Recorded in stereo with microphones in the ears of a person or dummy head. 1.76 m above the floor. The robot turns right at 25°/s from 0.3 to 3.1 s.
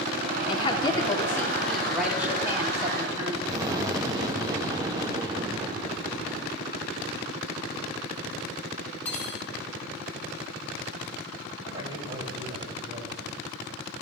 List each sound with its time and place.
0.5 s a woman speaking: 150° left, 4 m; by 3.4 s 145° right, 4 m
3.5 s an explosion: 25° right (ahead or behind), 1.4 m
9.1 s cutlery clinking: 5° left (ahead or behind), 5.5 m
11.6 s a man speaking: 30° right (ahead or behind), 8 m